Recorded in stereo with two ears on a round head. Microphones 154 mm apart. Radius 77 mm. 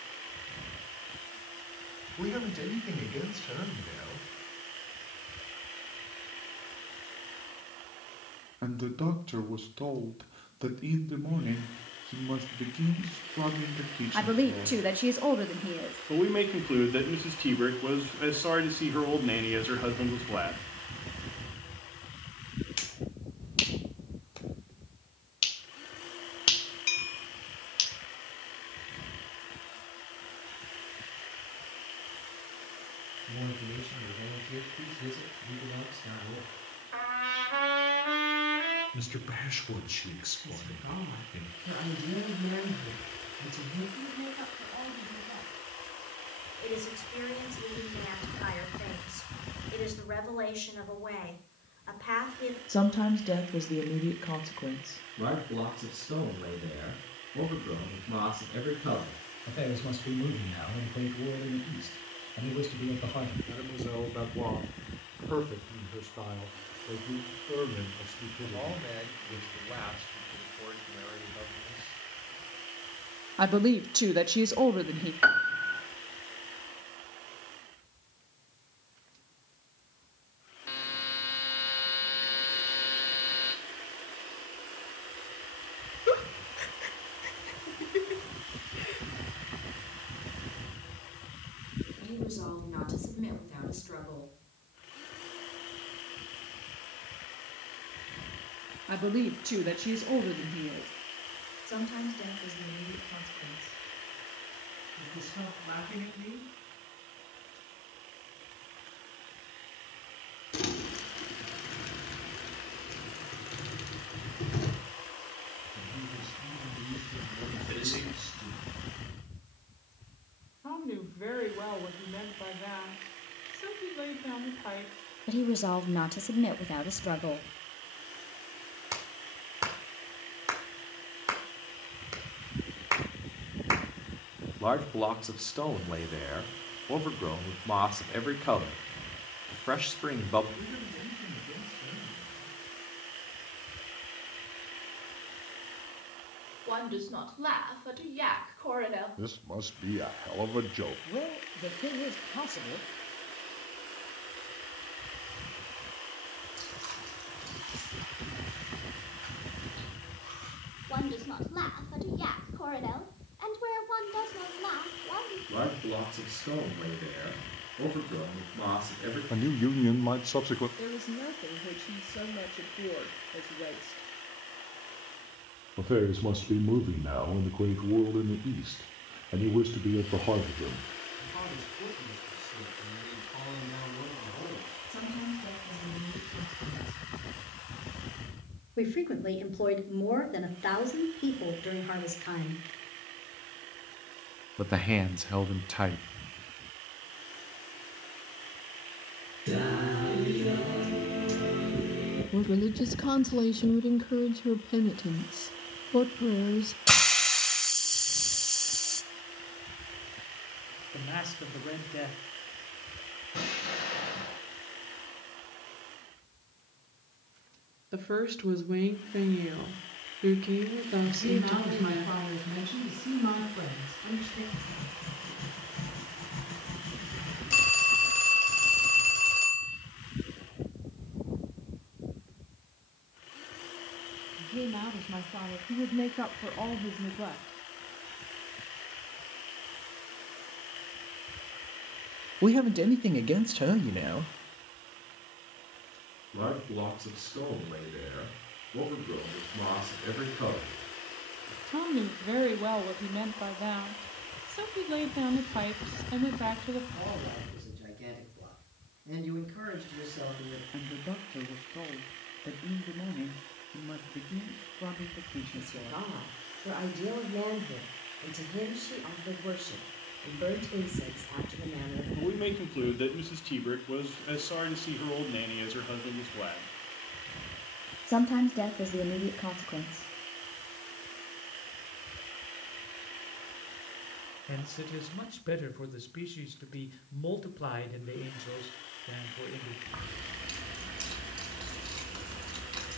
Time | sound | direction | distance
2.2 | a man speaking | centre (ahead or behind) | 3 m
8.6 | a man speaking | 35° right (ahead or behind) | 1.7 m
14.1 | a woman speaking | 10° right (ahead or behind) | 0.8 m
16.1 | a man speaking | 10° right (ahead or behind) | 1.6 m
22.8 | a finger snap | 30° left (ahead or behind) | 1.7 m
26.9 | a bell | 55° left (ahead or behind) | 0.6 m
33.3 | a man speaking | 65° right (ahead or behind) | 3.5 m
36.9 | a trumpet | 70° right (ahead or behind) | 3.5 m
38.9 | a man speaking | 60° left (ahead or behind) | 2.5 m
40.4 | a woman speaking | 75° right (ahead or behind) | 5.5 m
43.9 | a woman speaking | 55° right (ahead or behind) | 4.5 m
46.6 | a woman speaking | 65° left (ahead or behind) | 3 m
52.7 | a woman speaking | 25° left (ahead or behind) | 0.9 m
55.2 | a man speaking | 75° right (ahead or behind) | 5.5 m
59.5 | a man speaking | 45° left (ahead or behind) | 3 m
63.5 | a man speaking | centre (ahead or behind) | 1.6 m
68.4 | a man speaking | 10° right (ahead or behind) | 2.5 m
73.4 | a woman speaking | 25° right (ahead or behind) | 0.6 m
75.2 | a piano | 10° right (ahead or behind) | 2 m
80.7 | a buzzer | 15° left (ahead or behind) | 0.7 m
86.1 | a giggle | 65° left (ahead or behind) | 1.0 m
92.0 | a woman speaking | 45° left (ahead or behind) | 5.5 m
98.9 | a woman speaking | 55° right (ahead or behind) | 0.9 m
101.7 | a woman speaking | 70° left (ahead or behind) | 3 m
105.0 | a man speaking | 65° right (ahead or behind) | 5.5 m
110.5 | crumpling | 60° left (ahead or behind) | 1.6 m
115.8 | a man speaking | 35° right (ahead or behind) | 3 m
117.5 | a man speaking | 80° right | 5 m
120.6 | a woman speaking | 20° left (ahead or behind) | 2.5 m
125.3 | a woman speaking | 35° left (ahead or behind) | 0.9 m
128.9 | a clap | 20° right (ahead or behind) | 2.0 m
134.6 | a man speaking | 5° left (ahead or behind) | 1.6 m
140.6 | a man speaking | 80° right | 7 m
146.7 | a woman speaking | 55° right (ahead or behind) | 3 m
149.2 | a man speaking | 25° right (ahead or behind) | 0.7 m
151.1 | a man speaking | 35° left (ahead or behind) | 1.2 m
156.6 | chewing | 55° right (ahead or behind) | 3.5 m
160.9 | a woman speaking | 25° left (ahead or behind) | 2 m
165.5 | a man speaking | 80° right | 6.5 m
169.3 | a man speaking | 20° left (ahead or behind) | 0.7 m
170.8 | a woman speaking | 45° left (ahead or behind) | 1.0 m
175.8 | a man speaking | 30° right (ahead or behind) | 1.0 m
181.2 | a man speaking | 45° left (ahead or behind) | 2.5 m
184.9 | a woman speaking | 75° left (ahead or behind) | 4.5 m
188.8 | a woman speaking | 65° left (ahead or behind) | 2.5 m
194.6 | a man speaking | 5° right (ahead or behind) | 0.7 m
199.5 | singing | 85° right | 6.5 m
202.3 | a woman speaking | 25° left (ahead or behind) | 0.5 m
206.9 | a hiss | 5° left (ahead or behind) | 0.6 m
210.9 | a man speaking | 45° left (ahead or behind) | 1.4 m
213.3 | an explosion | 60° left (ahead or behind) | 4.5 m
217.9 | a woman speaking | 60° right (ahead or behind) | 1.2 m
221.1 | a woman speaking | 75° right (ahead or behind) | 6.5 m
224.5 | writing | 80° left | 1.6 m
227.5 | a phone ringing | 50° left (ahead or behind) | 2.5 m
234.4 | a woman speaking | 30° right (ahead or behind) | 1.1 m
235.7 | a woman speaking | 5° right (ahead or behind) | 0.8 m
242.4 | a man speaking | 30° right (ahead or behind) | 0.6 m
246.3 | a man speaking | 75° right (ahead or behind) | 6.5 m
251.7 | a woman speaking | 30° right (ahead or behind) | 1.1 m
256.9 | a man speaking | 75° right (ahead or behind) | 6 m
260.7 | a man speaking | 5° left (ahead or behind) | 1.2 m
265.6 | a woman speaking | 35° right (ahead or behind) | 2 m
272.1 | a man speaking | 35° left (ahead or behind) | 1.5 m
278.1 | a woman speaking | 15° left (ahead or behind) | 0.8 m
284.5 | a man speaking | 75° left (ahead or behind) | 2.0 m
289.9 | keys jangling | 30° right (ahead or behind) | 3 m